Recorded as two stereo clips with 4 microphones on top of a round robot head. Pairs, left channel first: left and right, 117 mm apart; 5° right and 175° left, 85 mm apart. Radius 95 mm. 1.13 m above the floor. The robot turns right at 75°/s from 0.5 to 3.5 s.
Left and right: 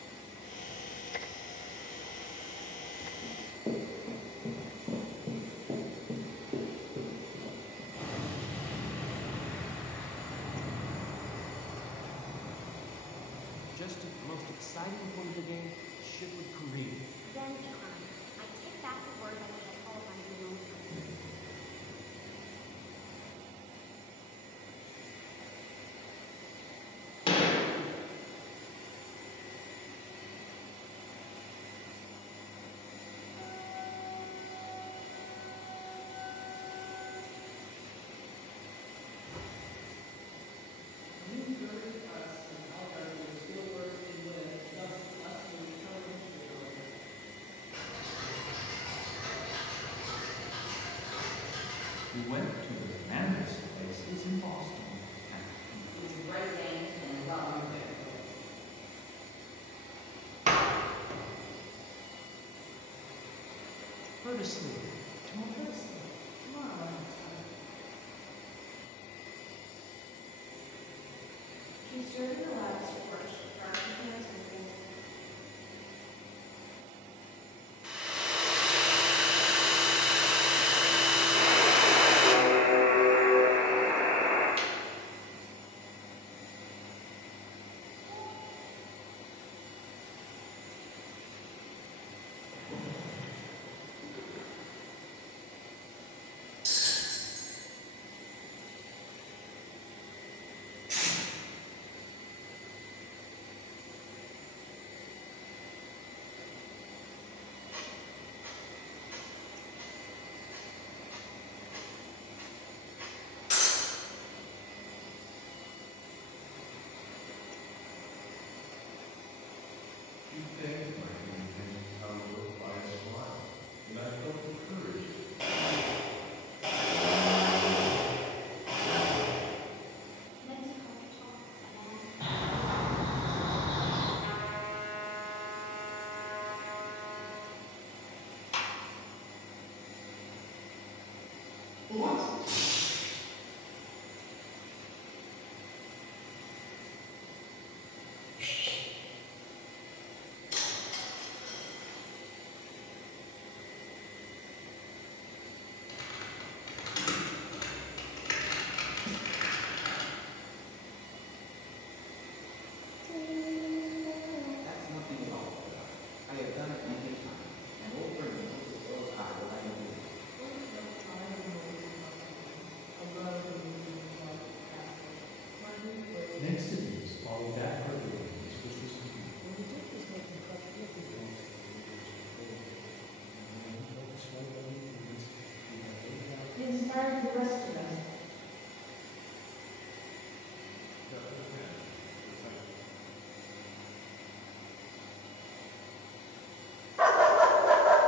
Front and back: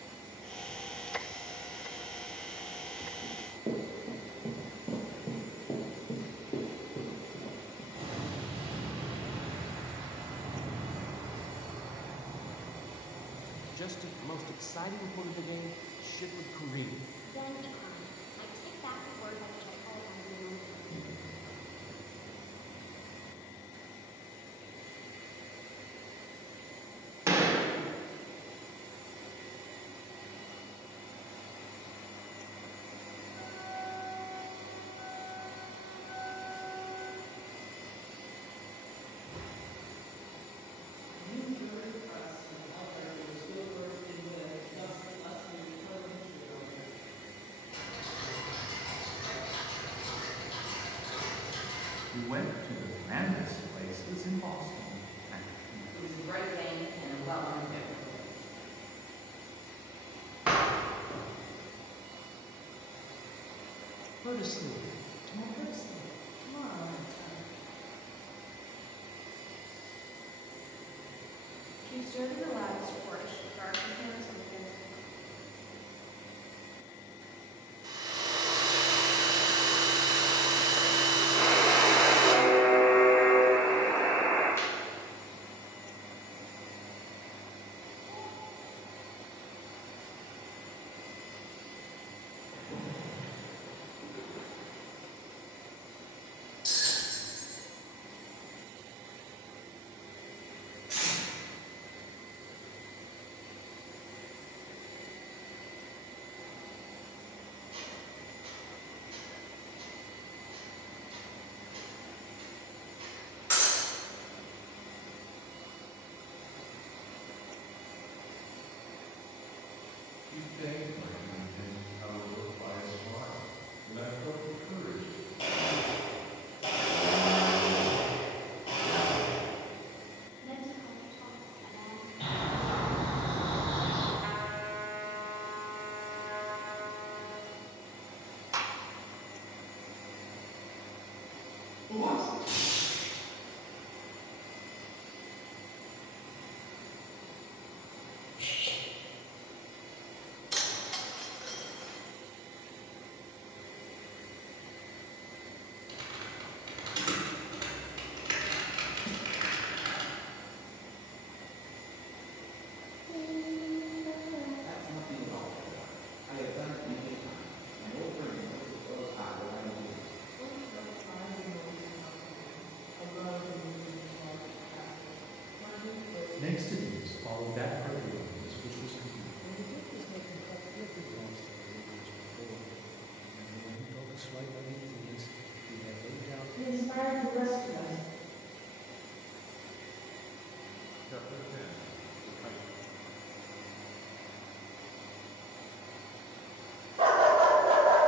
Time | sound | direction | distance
3.2 | running footsteps | 135° left | 1.4 m
7.9 | an explosion | 170° left | 1.3 m
13.8 | a man speaking | 35° left | 0.6 m
17.2 | a woman speaking | 15° right | 0.9 m
20.9 | a microwave | 25° right | 1.0 m
27.3 | a gunshot | 120° left | 1.3 m
33.3 | a flute | 35° left | 1.2 m
39.2 | a whoosh | 145° right | 0.9 m
41.2 | a man speaking | 10° right | 1.5 m
47.7 | ticking | 10° left | 1.5 m
52.1 | a man speaking | 115° left | 1.5 m
55.9 | a woman speaking | 45° left | 2.5 m
60.5 | a door slam | 105° right | 1.2 m
64.2 | a woman speaking | straight ahead | 1.0 m
65.6 | a woman speaking | 25° left | 1.7 m
71.8 | a woman speaking | 75° left | 2 m
73.7 | laughter | 20° right | 0.8 m
77.8 | a hair dryer | 170° right | 0.9 m
81.3 | a buzzer | 70° right | 1.6 m
84.6 | laughter | 65° right | 1.1 m
88.0 | a child speaking | 110° right | 2.5 m
92.5 | a splash | 5° right | 0.9 m
96.7 | a bell | 50° right | 2.5 m
100.9 | tape being pulled | 95° right | 3 m
107.7 | a squeak | 165° right | 1.1 m
113.5 | breaking glass | 55° left | 2.5 m
120.2 | a man speaking | 50° right | 2.5 m
125.4 | a blender | 5° right | 1.7 m
130.4 | a woman speaking | 15° left | 2.5 m
132.2 | a bird | 20° right | 1.9 m
134.2 | a trumpet | 105° left | 0.9 m
138.5 | a gunshot | 120° left | 0.7 m
141.9 | breaking glass | 25° right | 2 m
148.4 | cutlery clinking | 5° right | 0.7 m
150.5 | keys jangling | 85° left | 1.3 m
155.9 | typing on a keyboard | 145° left | 1.2 m
159.1 | a snare drum | 35° right | 1.2 m
163.1 | singing | 20° left | 0.7 m
164.6 | a man speaking | 130° right | 1.7 m
170.4 | a woman speaking | 50° right | 1.8 m
176.4 | a man speaking | 95° left | 1.3 m
179.4 | a man speaking | 45° right | 0.7 m
180.7 | a man speaking | 85° left | 1.1 m
186.6 | a woman speaking | 85° right | 3 m
191.1 | a man speaking | 70° left | 0.9 m
197.0 | a dog barking | 170° right | 0.9 m